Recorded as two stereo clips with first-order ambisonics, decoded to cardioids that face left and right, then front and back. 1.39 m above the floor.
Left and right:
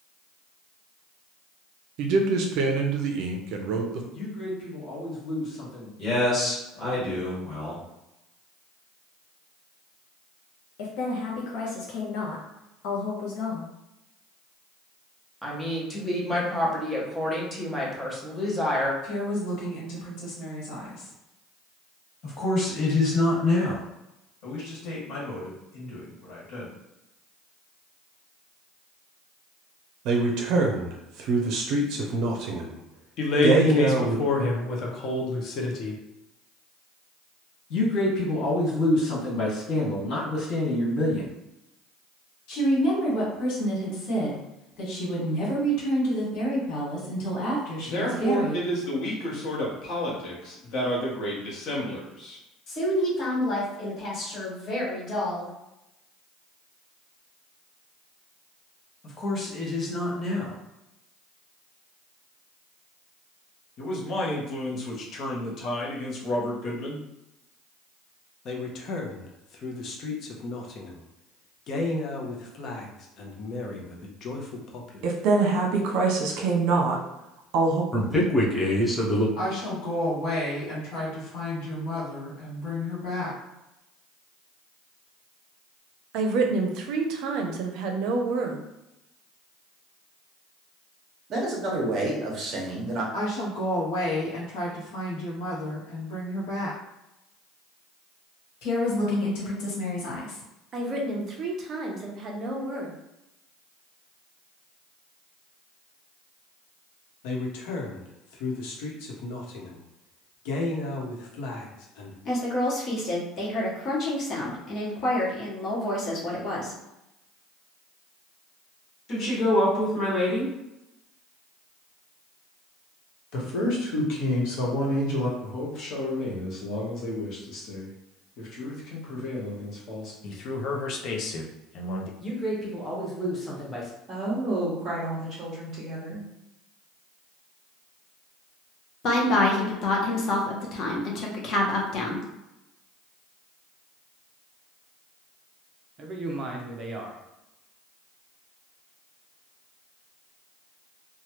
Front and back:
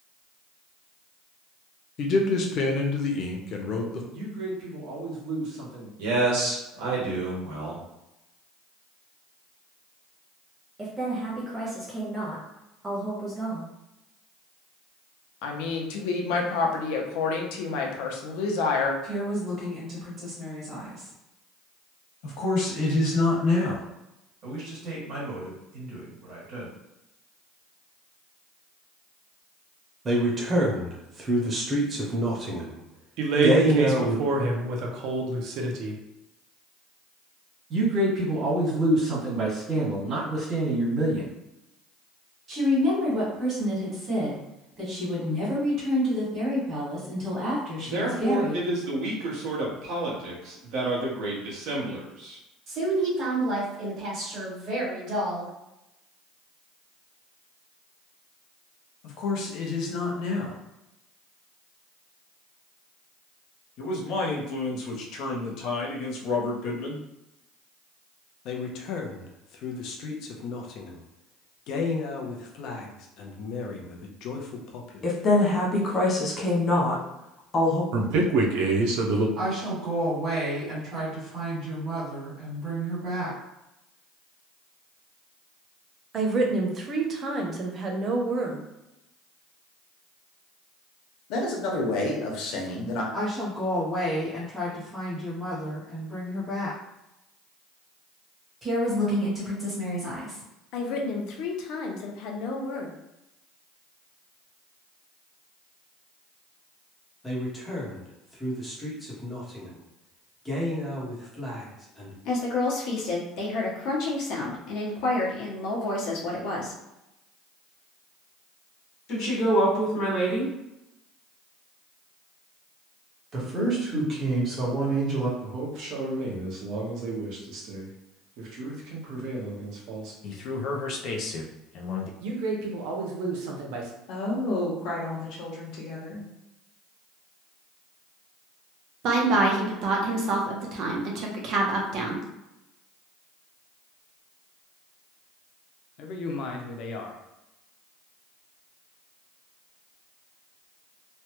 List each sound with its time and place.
2.0 s a man speaking: 55° right, 0.6 m
4.1 s a man speaking: 145° left, 1.2 m
6.0 s a man speaking: 160° left, 1.4 m
10.8 s a woman speaking: 105° left, 0.6 m
15.4 s a woman speaking: 5° left, 0.7 m
19.0 s a woman speaking: 120° left, 1.5 m
22.2 s a man speaking: 30° left, 1.6 m
24.4 s a man speaking: 130° left, 1.8 m
30.1 s a man speaking: 115° right, 0.5 m
33.2 s a man speaking: 140° left, 0.7 m
37.7 s a man speaking: 125° left, 1.9 m
42.5 s a woman speaking: 120° left, 1.7 m
47.9 s a man speaking: 135° left, 1.2 m
52.7 s a woman speaking: 135° left, 1.8 m
59.0 s a man speaking: 20° left, 0.8 m
63.8 s a man speaking: 40° left, 0.8 m
68.5 s a man speaking: 40° left, 0.6 m
75.0 s a woman speaking: 65° right, 0.8 m
77.9 s a man speaking: 175° left, 0.6 m
79.4 s a woman speaking: 130° left, 1.9 m
86.1 s a woman speaking: 115° right, 0.5 m
91.3 s a man speaking: 30° right, 0.9 m
93.1 s a woman speaking: 85° left, 0.8 m
98.6 s a woman speaking: 100° left, 1.3 m
100.7 s a woman speaking: 30° right, 0.6 m
107.2 s a man speaking: 85° left, 0.9 m
112.2 s a woman speaking: 35° left, 1.1 m
119.1 s a woman speaking: 40° left, 1.5 m
123.3 s a man speaking: 110° left, 1.2 m
125.4 s a man speaking: 140° left, 1.1 m
130.2 s a man speaking: 45° left, 0.6 m
132.2 s a man speaking: 175° left, 0.8 m
134.1 s a woman speaking: 30° right, 0.8 m
139.0 s a woman speaking: 140° left, 0.8 m
146.0 s a man speaking: 30° right, 0.6 m